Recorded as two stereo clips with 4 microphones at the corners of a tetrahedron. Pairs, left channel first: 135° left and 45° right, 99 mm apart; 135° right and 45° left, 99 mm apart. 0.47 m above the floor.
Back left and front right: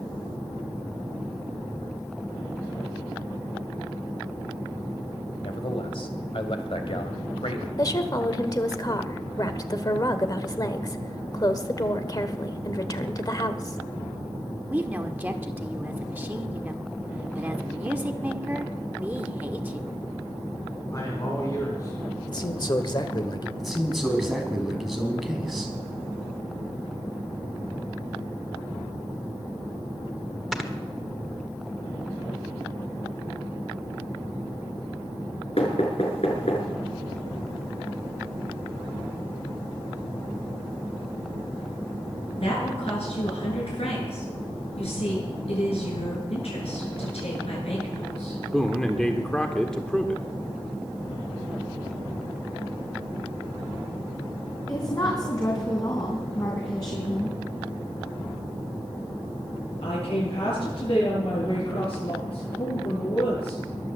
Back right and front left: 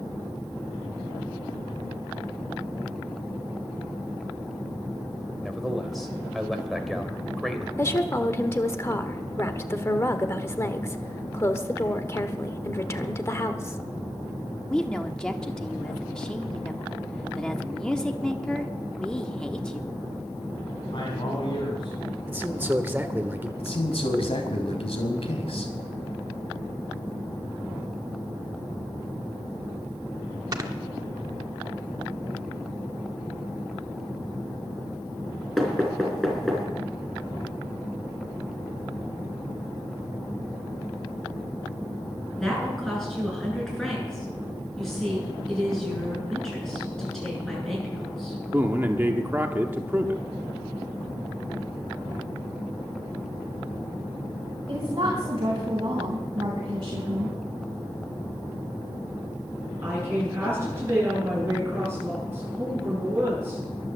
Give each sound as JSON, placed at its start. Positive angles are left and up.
{"t": 5.4, "sound": "a man speaking", "azimuth_deg": 135, "distance_m": 2.5}
{"t": 7.8, "sound": "a woman speaking", "azimuth_deg": 170, "distance_m": 1.3}
{"t": 14.7, "sound": "a woman speaking", "azimuth_deg": -70, "distance_m": 1.3}
{"t": 20.9, "sound": "a man speaking", "azimuth_deg": -170, "distance_m": 4.5}
{"t": 22.3, "sound": "a man speaking", "azimuth_deg": 110, "distance_m": 1.6}
{"t": 23.6, "sound": "a man speaking", "azimuth_deg": -130, "distance_m": 3.5}
{"t": 30.5, "sound": "snoring", "azimuth_deg": 45, "distance_m": 1.4}
{"t": 35.6, "sound": "knocking", "azimuth_deg": 135, "distance_m": 3.5}
{"t": 42.3, "sound": "a woman speaking", "azimuth_deg": 140, "distance_m": 8.0}
{"t": 48.5, "sound": "a man speaking", "azimuth_deg": 65, "distance_m": 1.3}
{"t": 54.7, "sound": "a woman speaking", "azimuth_deg": 90, "distance_m": 3.5}
{"t": 59.8, "sound": "a woman speaking", "azimuth_deg": 110, "distance_m": 9.0}